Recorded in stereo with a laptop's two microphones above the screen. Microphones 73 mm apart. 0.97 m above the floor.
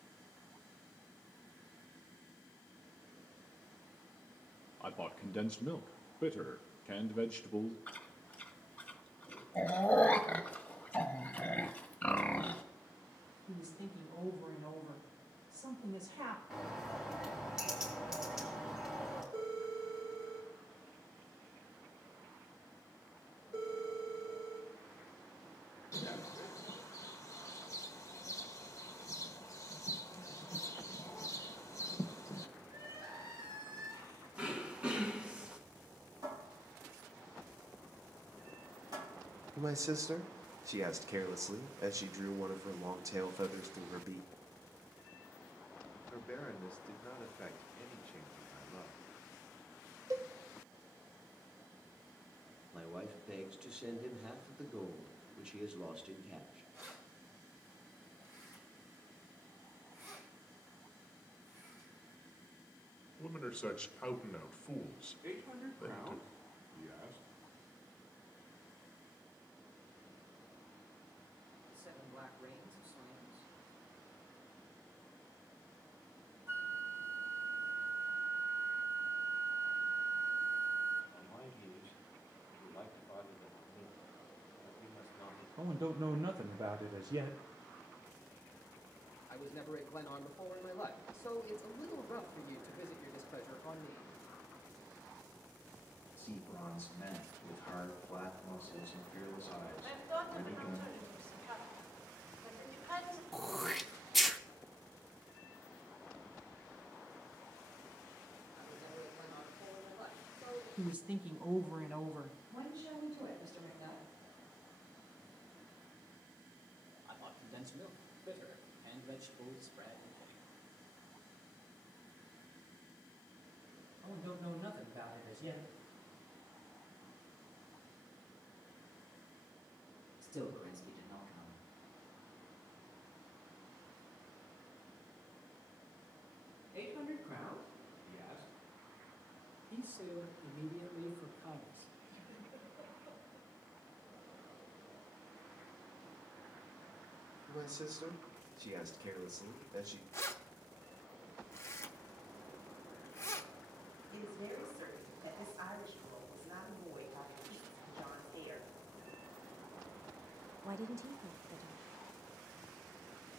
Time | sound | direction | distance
4.8 | a man speaking | 15° left (ahead or behind) | 0.6 m
7.9 | chewing | 20° left (ahead or behind) | 1.2 m
13.5 | a woman speaking | 80° right | 4 m
16.5 | a bird | 10° right (ahead or behind) | 3 m
19.3 | a phone ringing | 65° right (ahead or behind) | 2.5 m
25.9 | a bird | 45° left (ahead or behind) | 0.8 m
32.7 | crying | 75° right (ahead or behind) | 6 m
34.4 | throat clearing | 15° right (ahead or behind) | 0.9 m
36.2 | a cupboard door | 65° right (ahead or behind) | 3 m
39.6 | a man speaking | 45° right (ahead or behind) | 0.7 m
46.1 | a man speaking | 15° left (ahead or behind) | 0.9 m
50.1 | a cowbell | 45° right (ahead or behind) | 0.6 m
52.7 | a man speaking | 10° right (ahead or behind) | 1.6 m
56.7 | keys jangling | 35° right (ahead or behind) | 3 m
63.2 | a man speaking | 10° left (ahead or behind) | 1.2 m
65.2 | a man speaking | 35° right (ahead or behind) | 2.5 m
71.7 | a man speaking | 30° right (ahead or behind) | 2 m
76.5 | a flute | 35° right (ahead or behind) | 0.7 m
81.1 | a man speaking | 30° left (ahead or behind) | 1.9 m
85.6 | a man speaking | 60° right (ahead or behind) | 0.6 m
89.3 | a man speaking | 35° left (ahead or behind) | 0.8 m
96.2 | a man speaking | 30° left (ahead or behind) | 2 m
99.8 | a woman speaking | 35° right (ahead or behind) | 5 m
103.3 | throat clearing | centre (ahead or behind) | 0.6 m
108.6 | a man speaking | 65° right (ahead or behind) | 4 m
110.8 | a woman speaking | 20° right (ahead or behind) | 0.8 m
112.5 | a woman speaking | 75° right (ahead or behind) | 6.5 m
117.0 | a man speaking | 65° right (ahead or behind) | 2 m
124.0 | a man speaking | 60° right (ahead or behind) | 3.5 m
130.2 | a man speaking | 80° right | 6.5 m
136.7 | a man speaking | 40° right (ahead or behind) | 3.5 m
139.7 | a man speaking | 30° right (ahead or behind) | 2 m
142.1 | a giggle | 55° right (ahead or behind) | 5.5 m
147.5 | a man speaking | 60° right (ahead or behind) | 1.3 m
150.1 | keys jangling | 35° left (ahead or behind) | 0.7 m
154.1 | a woman speaking | 75° right (ahead or behind) | 5.5 m
160.6 | a woman speaking | 45° right (ahead or behind) | 0.5 m